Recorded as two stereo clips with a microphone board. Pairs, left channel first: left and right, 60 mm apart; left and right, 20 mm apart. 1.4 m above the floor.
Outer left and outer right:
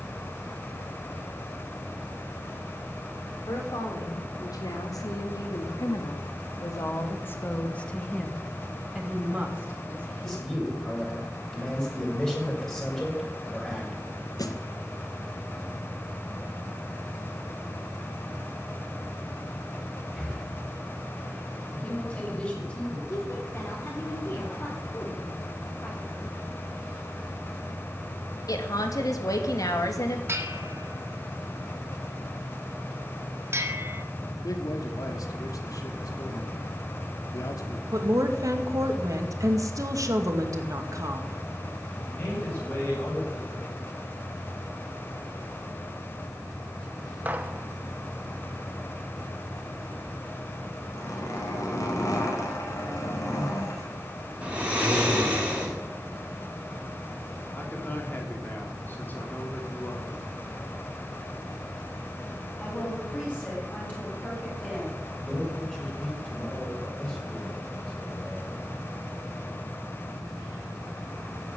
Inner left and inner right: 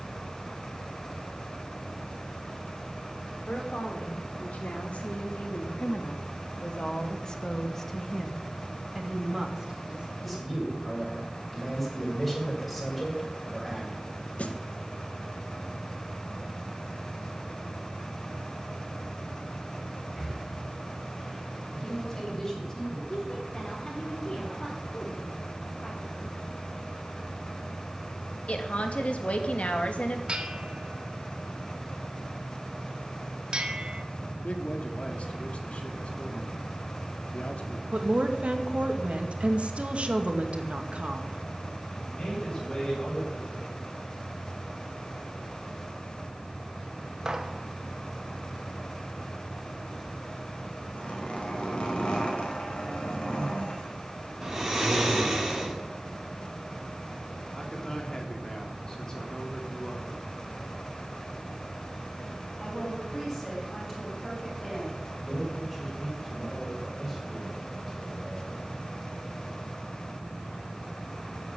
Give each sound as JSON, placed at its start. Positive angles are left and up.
{"t": 3.5, "sound": "a woman speaking", "side_deg": 90, "distance_m": 4.5}
{"t": 10.2, "sound": "a man speaking", "side_deg": 10, "distance_m": 7.5}
{"t": 14.4, "sound": "a snare drum", "side_deg": 85, "distance_m": 1.6}
{"t": 20.1, "sound": "breathing", "side_deg": 5, "distance_m": 4.5}
{"t": 21.7, "sound": "a man speaking", "side_deg": 20, "distance_m": 6.0}
{"t": 23.1, "sound": "a woman speaking", "side_deg": 35, "distance_m": 3.5}
{"t": 28.5, "sound": "a woman speaking", "side_deg": 70, "distance_m": 2.5}
{"t": 30.3, "sound": "a bell", "side_deg": -40, "distance_m": 2.0}
{"t": 34.3, "sound": "a man speaking", "side_deg": 70, "distance_m": 2.5}
{"t": 37.9, "sound": "a woman speaking", "side_deg": -60, "distance_m": 2.0}
{"t": 42.0, "sound": "a man speaking", "side_deg": 35, "distance_m": 8.0}
{"t": 47.2, "sound": "a gunshot", "side_deg": -25, "distance_m": 1.3}
{"t": 50.9, "sound": "a zipper", "side_deg": 60, "distance_m": 4.5}
{"t": 54.4, "sound": "snoring", "side_deg": -20, "distance_m": 6.0}
{"t": 57.5, "sound": "a man speaking", "side_deg": 35, "distance_m": 3.5}
{"t": 62.6, "sound": "a woman speaking", "side_deg": 25, "distance_m": 8.0}
{"t": 65.2, "sound": "a man speaking", "side_deg": 15, "distance_m": 7.0}